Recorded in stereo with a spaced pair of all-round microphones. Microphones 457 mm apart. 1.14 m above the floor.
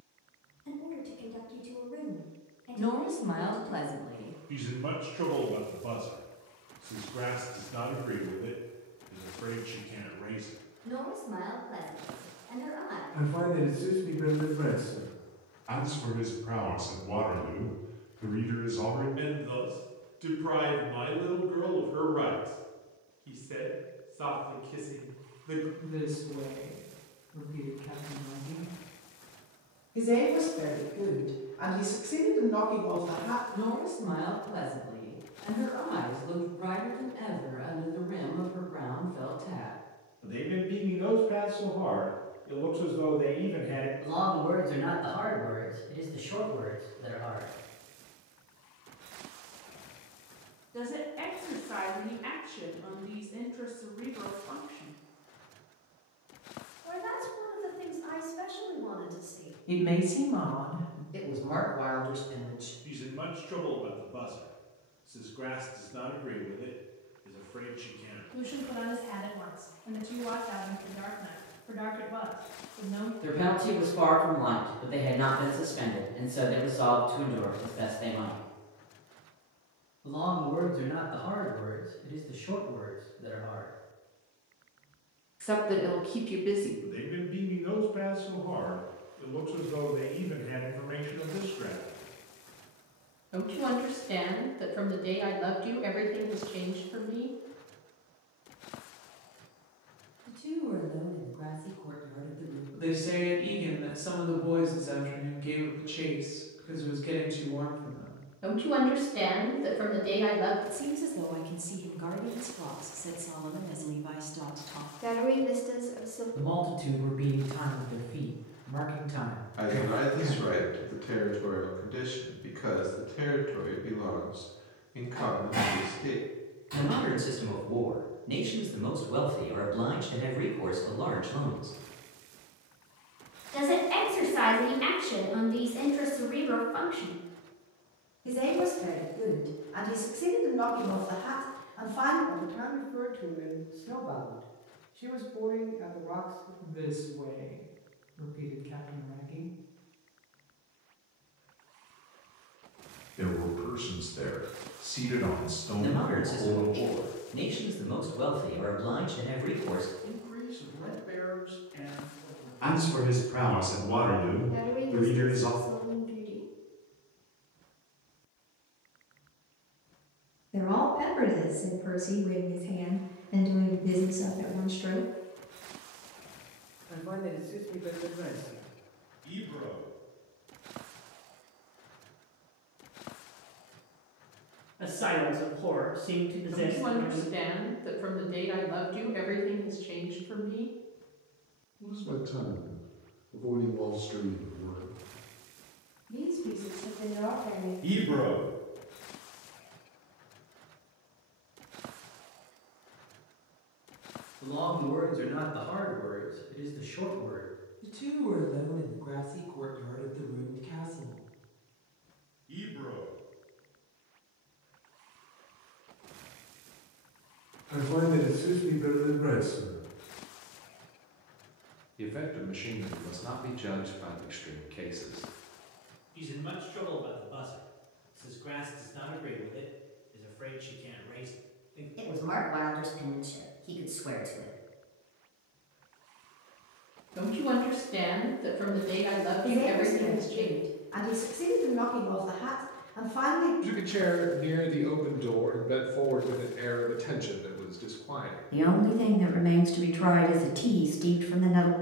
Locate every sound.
0.7 s a woman speaking: 45° left (ahead or behind), 1.3 m
2.8 s a woman speaking: 60° left (ahead or behind), 0.5 m
4.5 s a man speaking: 85° right, 0.5 m
10.8 s a woman speaking: 65° right (ahead or behind), 1.2 m
13.1 s a man speaking: 20° right (ahead or behind), 0.7 m
15.7 s a man speaking: 5° left (ahead or behind), 1.5 m
19.2 s a woman speaking: 45° right (ahead or behind), 0.8 m
25.8 s a woman speaking: 20° left (ahead or behind), 0.9 m
29.9 s a woman speaking: 75° left (ahead or behind), 1.5 m
33.5 s a woman speaking: 70° left (ahead or behind), 1.6 m
40.2 s a man speaking: 30° left (ahead or behind), 1.2 m
44.0 s a man speaking: 55° left (ahead or behind), 1.5 m
50.7 s a woman speaking: 5° right (ahead or behind), 0.8 m
56.8 s a woman speaking: 65° right (ahead or behind), 0.7 m
59.7 s a woman speaking: 80° left, 0.6 m
61.1 s a woman speaking: 25° left (ahead or behind), 1.1 m
62.8 s a man speaking: 10° right (ahead or behind), 0.7 m
68.3 s a woman speaking: 5° left (ahead or behind), 1.5 m
73.2 s a woman speaking: 15° left (ahead or behind), 1.3 m
80.0 s a man speaking: 60° left (ahead or behind), 1.0 m
85.4 s a woman speaking: centre (ahead or behind), 0.6 m
86.8 s a man speaking: 35° left (ahead or behind), 0.6 m
93.3 s a woman speaking: 85° right, 0.9 m
100.3 s a woman speaking: 10° right (ahead or behind), 1.2 m
102.7 s a woman speaking: 5° left (ahead or behind), 1.2 m
108.4 s a woman speaking: centre (ahead or behind), 1.1 m
110.6 s a woman speaking: 55° right (ahead or behind), 0.5 m
115.0 s a woman speaking: centre (ahead or behind), 0.6 m
116.3 s a man speaking: 20° right (ahead or behind), 0.8 m
119.6 s a man speaking: 50° left (ahead or behind), 0.8 m
125.2 s a cupboard door: 20° left (ahead or behind), 1.4 m
126.7 s a man speaking: 50° right (ahead or behind), 0.7 m
133.5 s a woman speaking: centre (ahead or behind), 1.4 m
138.2 s a woman speaking: 55° left (ahead or behind), 1.4 m
142.3 s a man speaking: 75° right (ahead or behind), 0.9 m
146.6 s a woman speaking: 25° right (ahead or behind), 0.6 m
153.2 s a man speaking: 25° left (ahead or behind), 0.9 m
155.8 s a man speaking: 35° left (ahead or behind), 0.8 m
160.0 s a man speaking: 25° left (ahead or behind), 0.8 m
162.6 s a man speaking: 45° left (ahead or behind), 1.0 m
164.5 s a woman speaking: 40° left (ahead or behind), 1.0 m
170.5 s a woman speaking: 20° left (ahead or behind), 0.6 m
176.9 s a man speaking: centre (ahead or behind), 1.0 m
179.2 s a man speaking: 60° left (ahead or behind), 1.6 m
184.8 s a man speaking: 70° right (ahead or behind), 1.2 m
186.5 s a woman speaking: 5° left (ahead or behind), 0.7 m
191.8 s a man speaking: 70° left (ahead or behind), 0.9 m
196.1 s a woman speaking: 10° left (ahead or behind), 1.3 m
197.8 s a man speaking: 55° right (ahead or behind), 0.6 m
204.4 s a man speaking: 25° left (ahead or behind), 0.7 m
207.8 s a woman speaking: 20° left (ahead or behind), 0.8 m
212.5 s a man speaking: 30° right (ahead or behind), 0.7 m
217.7 s a man speaking: 65° left (ahead or behind), 1.5 m
222.0 s a man speaking: 5° right (ahead or behind), 0.6 m
226.1 s a man speaking: 70° left (ahead or behind), 1.6 m
232.0 s a woman speaking: 40° right (ahead or behind), 0.8 m
237.2 s a woman speaking: 10° right (ahead or behind), 1.2 m
239.4 s a woman speaking: 20° left (ahead or behind), 0.7 m
243.6 s a man speaking: 20° left (ahead or behind), 0.6 m
248.5 s a woman speaking: 50° left (ahead or behind), 0.5 m